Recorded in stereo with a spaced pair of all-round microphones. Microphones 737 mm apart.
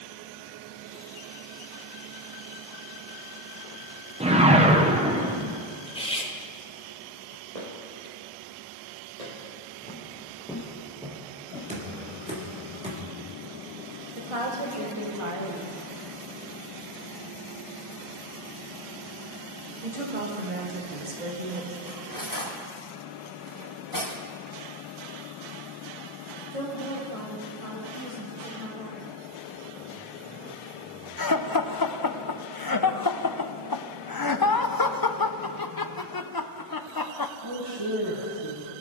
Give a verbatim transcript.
Clouds are drifting far away. We took off from Americans where he lived. Don't know about how easy to have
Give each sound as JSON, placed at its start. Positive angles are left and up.
{"t": 4.2, "sound": "a whoosh", "side_deg": -10, "distance_m": 0.7}
{"t": 5.9, "sound": "cutlery clinking", "side_deg": 10, "distance_m": 1.2}
{"t": 7.5, "sound": "footsteps", "side_deg": -55, "distance_m": 3.0}
{"t": 9.8, "sound": "footsteps", "side_deg": 10, "distance_m": 2.5}
{"t": 11.7, "sound": "knocking", "side_deg": -10, "distance_m": 2.0}
{"t": 14.2, "sound": "a woman speaking", "side_deg": -45, "distance_m": 1.9}
{"t": 19.8, "sound": "a woman speaking", "side_deg": -80, "distance_m": 1.8}
{"t": 21.9, "sound": "cutlery clinking", "side_deg": 25, "distance_m": 1.5}
{"t": 26.5, "sound": "a woman speaking", "side_deg": -50, "distance_m": 1.3}
{"t": 31.2, "sound": "laughter", "side_deg": 35, "distance_m": 0.6}
{"t": 37.4, "sound": "a man speaking", "side_deg": -35, "distance_m": 1.7}